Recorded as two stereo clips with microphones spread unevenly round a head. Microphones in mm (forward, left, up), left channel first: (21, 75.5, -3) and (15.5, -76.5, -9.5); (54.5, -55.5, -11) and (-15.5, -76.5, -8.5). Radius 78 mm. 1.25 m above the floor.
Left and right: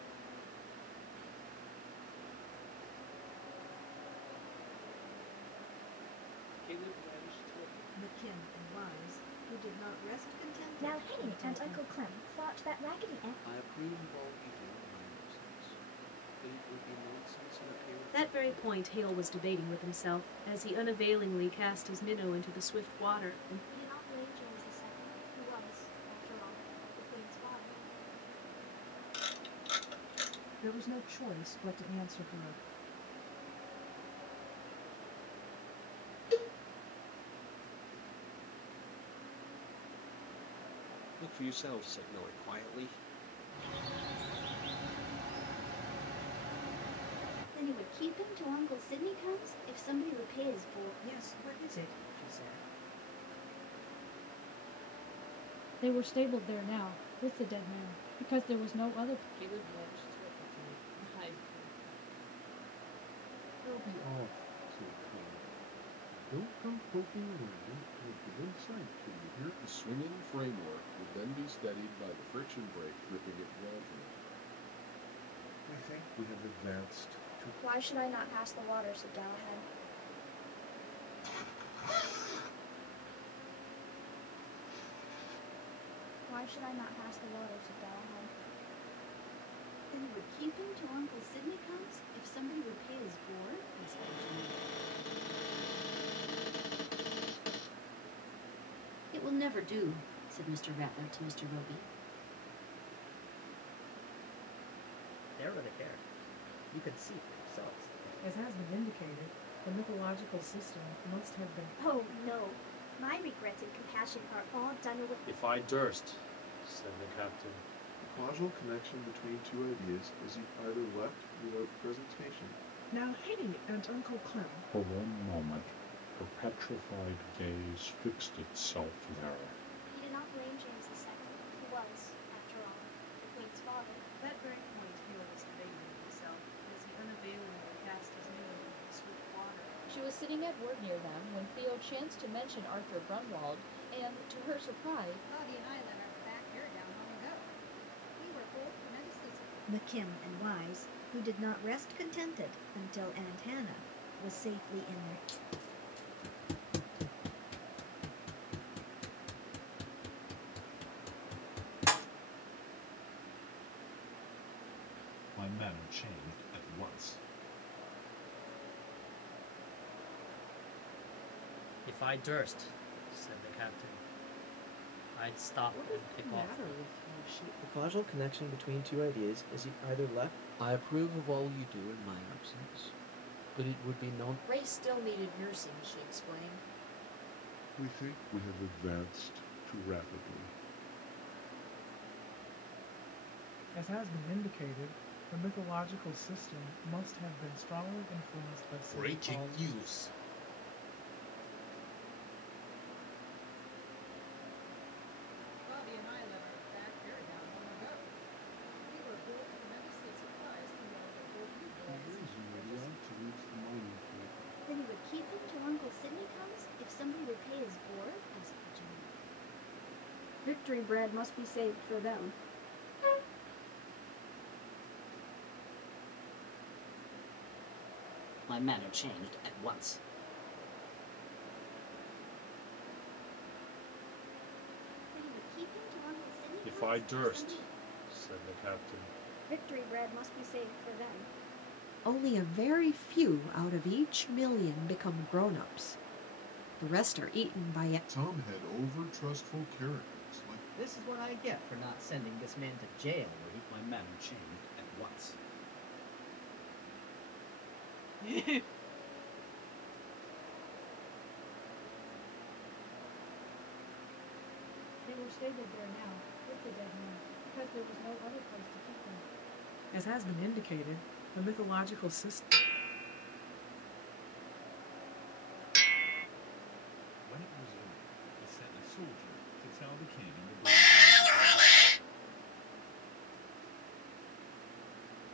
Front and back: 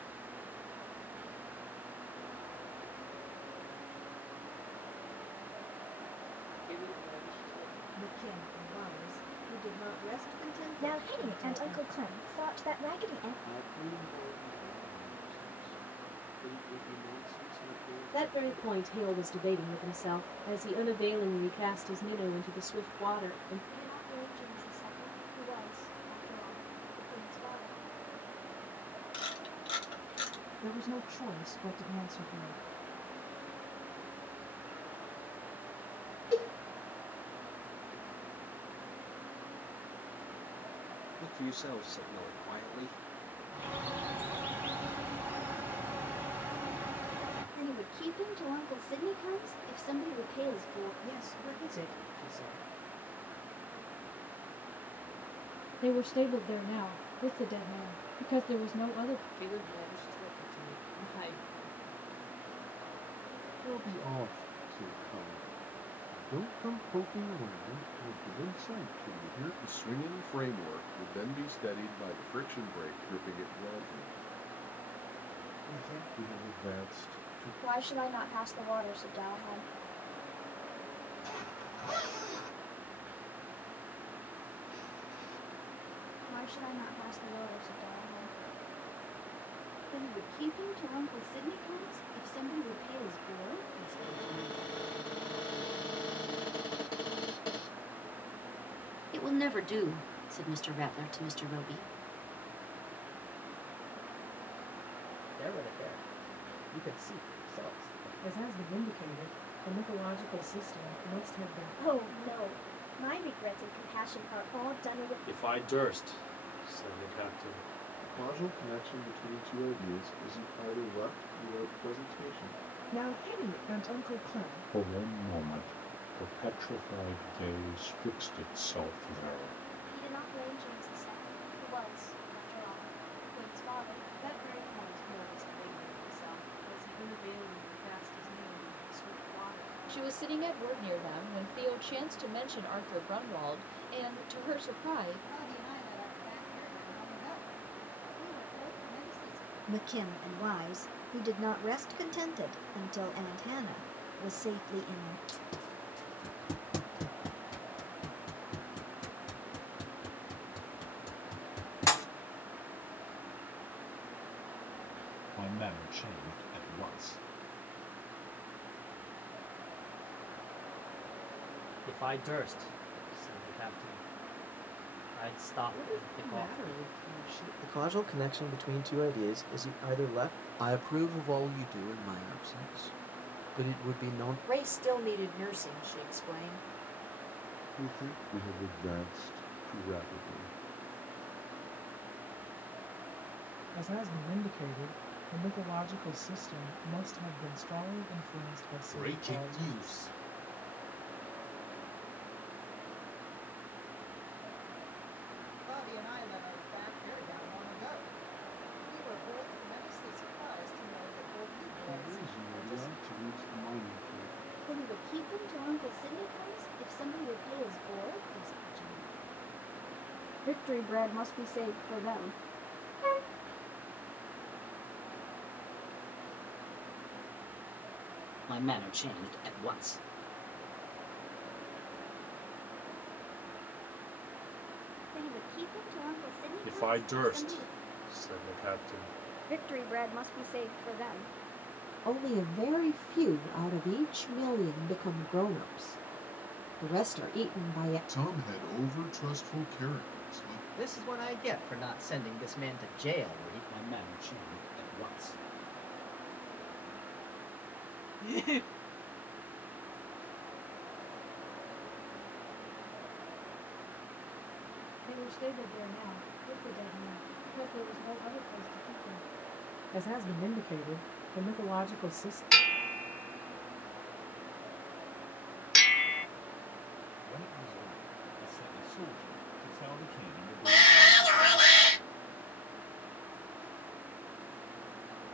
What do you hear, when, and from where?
6.6 s a woman speaking: 50° left, 1.7 m
8.0 s a woman speaking: 85° left, 1.9 m
10.8 s a woman speaking: 140° right, 0.8 m
13.4 s a man speaking: 70° left, 0.8 m
18.1 s a woman speaking: 85° left, 0.8 m
23.7 s a woman speaking: 70° left, 1.6 m
29.1 s a camera shutter: 35° left, 1.0 m
30.6 s a woman speaking: 110° left, 0.8 m
36.3 s a cowbell: 85° left, 2 m
41.2 s a man speaking: 40° left, 0.7 m
43.5 s a bird: 105° right, 1.0 m
47.5 s a woman speaking: 55° left, 1.8 m
51.0 s a man speaking: 95° left, 1.2 m
55.8 s a woman speaking: 30° left, 0.7 m
59.4 s a woman speaking: 35° right, 1.0 m
63.6 s a man speaking: 105° right, 0.6 m
69.6 s a man speaking: 45° right, 0.7 m
75.7 s a man speaking: 80° left, 1.3 m
77.6 s a woman speaking: 55° left, 1.8 m
81.2 s a zipper: 80° left, 2.0 m
86.3 s a woman speaking: 15° left, 0.6 m
89.9 s a woman speaking: 60° left, 2 m
93.8 s a cupboard door: 60° left, 1.7 m
99.1 s a woman speaking: 60° right, 1.2 m
105.4 s a man speaking: 110° left, 0.6 m
108.2 s a woman speaking: 80° left, 1.1 m
111.8 s a woman speaking: 60° left, 1.3 m
115.3 s a man speaking: 25° left, 0.9 m
118.0 s a man speaking: 65° left, 0.9 m
122.9 s a woman speaking: 80° left, 1.3 m
124.7 s a man speaking: 30° left, 0.7 m
129.9 s a woman speaking: 50° left, 1.9 m
134.2 s a woman speaking: 75° left, 2 m
139.9 s a woman speaking: 155° right, 0.5 m
145.3 s a woman speaking: 90° left, 1.5 m
149.7 s a woman speaking: 135° right, 0.7 m
155.3 s tape being pulled: 35° left, 1.0 m
161.9 s a pop: 25° right, 1.0 m
165.4 s a man speaking: 50° left, 2.5 m
171.9 s a man speaking: 115° left, 0.8 m
175.7 s a woman speaking: 135° left, 0.6 m
177.6 s a man speaking: 140° right, 0.6 m
180.6 s a man speaking: 140° right, 0.6 m
184.5 s a woman speaking: 105° right, 1.1 m
187.8 s a man speaking: 70° left, 0.6 m
193.7 s a woman speaking: 170° left, 0.6 m
198.9 s a man speaking: 90° left, 0.9 m
205.7 s a woman speaking: 120° right, 1.3 m
211.9 s a man speaking: 65° right, 1.1 m
214.7 s a woman speaking: 85° left, 2 m
220.4 s a woman speaking: 95° left, 1.4 m
223.0 s a flute: 65° left, 2 m
228.5 s a man speaking: 35° left, 1.7 m
235.1 s a woman speaking: 95° right, 0.7 m
236.6 s a man speaking: 140° right, 0.8 m
239.5 s a woman speaking: 100° right, 0.5 m
242.1 s a woman speaking: 80° left, 0.5 m
248.1 s a man speaking: 25° right, 1.2 m
250.8 s a man speaking: 50° right, 1.2 m
253.7 s a man speaking: 55° left, 1.2 m
258.2 s a giggle: 10° right, 0.7 m
265.1 s a woman speaking: 30° left, 1.3 m
269.9 s a woman speaking: 95° left, 0.6 m
272.5 s a bell: 65° right, 1.7 m
277.3 s a man speaking: 50° left, 2.5 m
280.6 s a shout: 50° left, 1.7 m